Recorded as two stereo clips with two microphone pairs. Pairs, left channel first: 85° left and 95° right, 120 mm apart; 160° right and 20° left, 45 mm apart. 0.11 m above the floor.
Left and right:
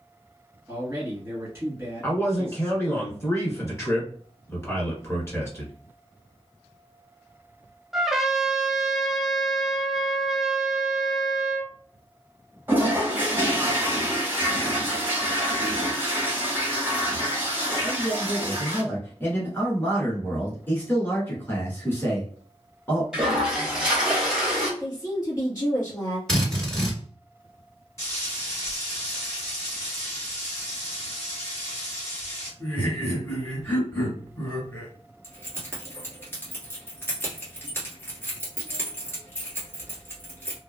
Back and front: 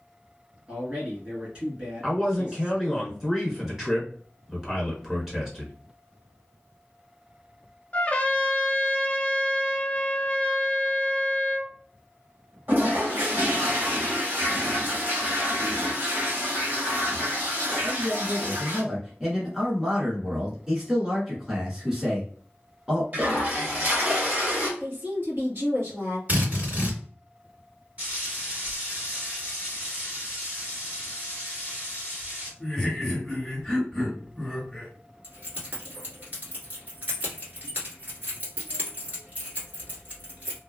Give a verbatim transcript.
Already, there were two bad... I wasn't counting on three for the trip, the pilot protested. And in our modern world, a still larger class who say, oh... They seem to be Jewish, lad.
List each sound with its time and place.
0.7 s a man speaking: 30° right, 1.9 m
2.0 s a man speaking: 85° left, 1.2 m
7.9 s a trumpet: straight behind, 0.5 m
12.7 s a toilet flushing: 20° right, 1.3 m
17.8 s a man speaking: 70° left, 1.1 m
23.1 s a toilet flushing: 15° right, 1.4 m
24.8 s a woman speaking: 30° left, 2.0 m
26.3 s a drill: 5° left, 1.9 m
28.0 s frying: 40° left, 1.5 m
32.6 s laughter: 105° left, 1.8 m
35.2 s keys jangling: 25° left, 1.4 m